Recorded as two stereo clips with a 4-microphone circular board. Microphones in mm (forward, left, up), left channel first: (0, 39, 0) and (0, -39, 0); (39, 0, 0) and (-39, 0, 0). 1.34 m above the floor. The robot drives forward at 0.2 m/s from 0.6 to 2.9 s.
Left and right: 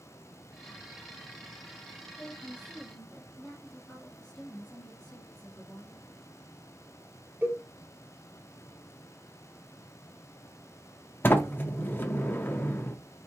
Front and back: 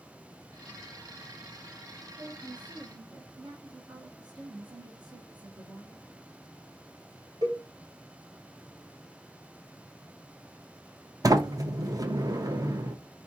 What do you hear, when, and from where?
2.2 s a woman speaking: 165° left, 1.0 m; by 6.0 s 170° left, 1.2 m
7.4 s a cowbell: 160° right, 3.5 m
11.2 s a sliding door: 150° left, 0.6 m